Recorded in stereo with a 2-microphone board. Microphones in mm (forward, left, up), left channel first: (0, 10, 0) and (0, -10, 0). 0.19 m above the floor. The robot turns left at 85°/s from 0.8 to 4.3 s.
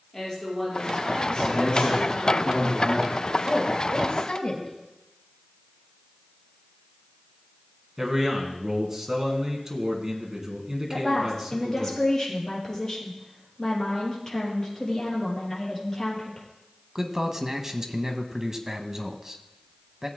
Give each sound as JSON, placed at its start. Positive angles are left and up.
{"t": 0.1, "sound": "a woman speaking", "azimuth_deg": 155, "distance_m": 5.5}
{"t": 1.4, "sound": "a man speaking", "azimuth_deg": 100, "distance_m": 4.0}
{"t": 3.5, "sound": "a woman speaking", "azimuth_deg": 140, "distance_m": 3.5}
{"t": 8.0, "sound": "a man speaking", "side_deg": -20, "distance_m": 2.5}
{"t": 10.9, "sound": "a woman speaking", "side_deg": 25, "distance_m": 5.0}
{"t": 16.9, "sound": "a man speaking", "side_deg": -20, "distance_m": 1.0}